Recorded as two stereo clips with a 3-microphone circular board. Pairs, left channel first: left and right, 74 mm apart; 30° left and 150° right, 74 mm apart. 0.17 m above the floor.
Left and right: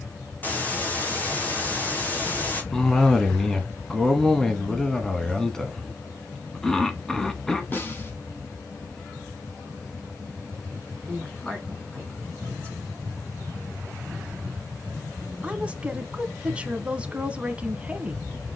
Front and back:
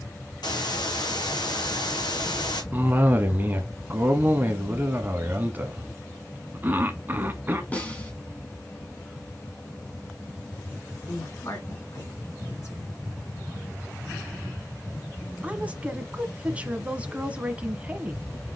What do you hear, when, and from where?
0.4 s a hiss: 25° left, 1.5 m
2.7 s a cough: 170° left, 1.3 m
7.7 s a snare drum: 75° left, 1.9 m
11.1 s a woman speaking: 25° left, 2.5 m
15.4 s a woman speaking: 125° right, 1.0 m